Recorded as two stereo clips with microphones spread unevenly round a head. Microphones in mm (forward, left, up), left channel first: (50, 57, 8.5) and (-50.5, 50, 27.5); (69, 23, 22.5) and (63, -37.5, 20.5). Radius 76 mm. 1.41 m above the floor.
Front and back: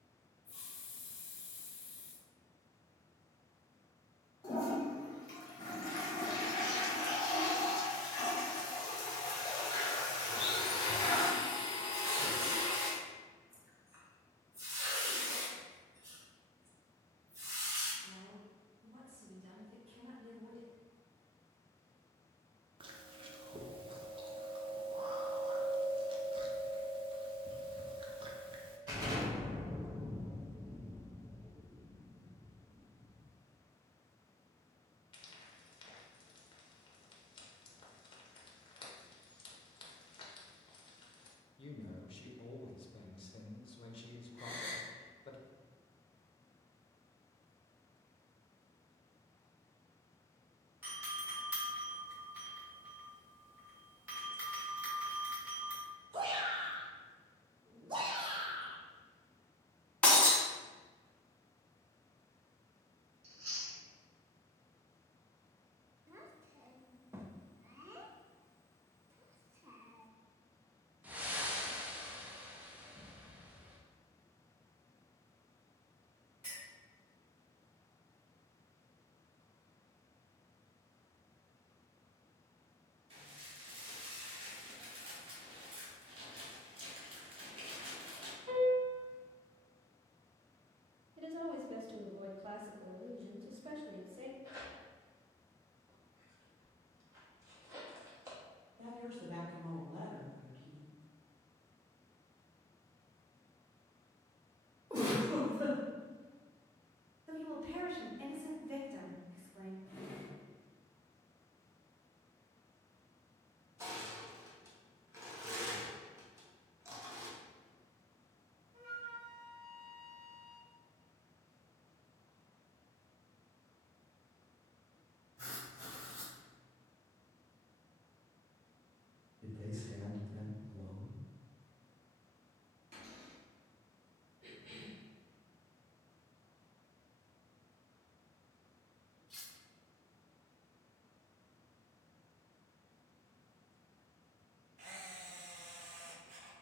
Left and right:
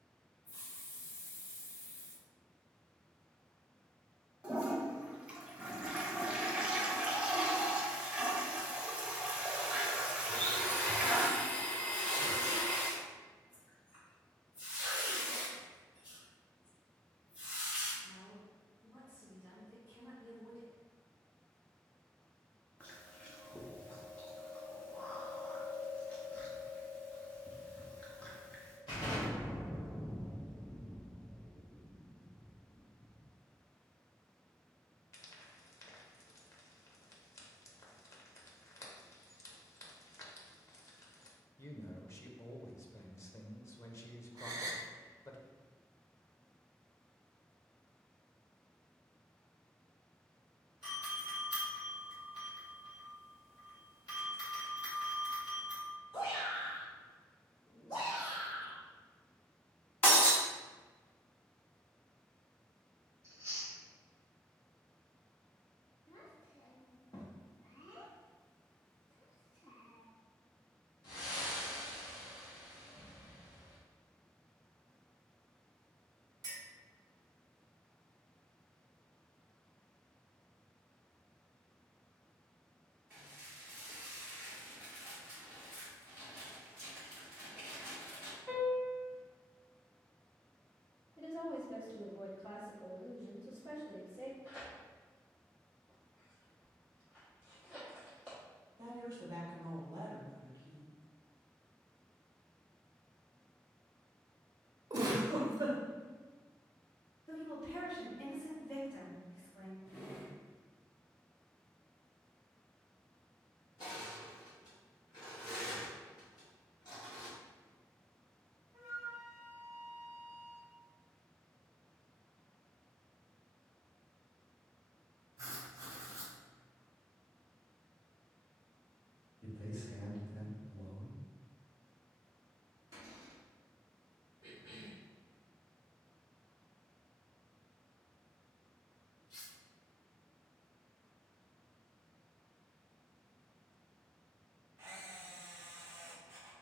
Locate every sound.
0.5 s a hiss: 40° left, 0.6 m
4.4 s a toilet flushing: 35° right, 0.7 m
10.3 s a blender: 20° left, 0.6 m
11.9 s tearing paper: 125° left, 1.4 m
18.0 s a woman speaking: 155° left, 1.4 m
22.8 s chewing: 155° left, 0.5 m
28.9 s an explosion: 135° left, 0.9 m
35.1 s frying: 45° left, 0.9 m
41.6 s a man speaking: 40° left, 0.8 m
44.4 s a gasp: 85° right, 0.5 m
50.8 s a doorbell: 110° left, 2.0 m
56.1 s a shout: 145° left, 1.0 m
60.0 s breaking glass: 95° left, 0.8 m
63.2 s chewing: 175° right, 1.5 m
66.1 s a child speaking: 130° left, 0.6 m
71.0 s breathing: 110° left, 0.7 m
76.4 s a clink: 105° right, 1.1 m
83.1 s dishes clattering: 170° left, 1.1 m
88.5 s a piano: 155° left, 1.9 m
91.2 s a woman speaking: 150° left, 0.9 m
94.5 s tearing paper: 155° left, 0.9 m
98.8 s a woman speaking: 135° right, 1.2 m
104.9 s a giggle: 105° right, 0.8 m
107.3 s a woman speaking: 115° left, 1.8 m
109.8 s a drawer: 80° left, 1.0 m
113.8 s crushing: 125° left, 1.1 m
118.7 s a flute: 155° right, 1.3 m
125.4 s writing: 125° right, 1.6 m
129.4 s a man speaking: 125° left, 1.8 m
132.9 s a cupboard door: 150° right, 1.1 m
134.4 s a cough: 160° right, 1.3 m
139.3 s cutlery clinking: 100° left, 1.0 m
144.8 s a camera shutter: 160° right, 0.6 m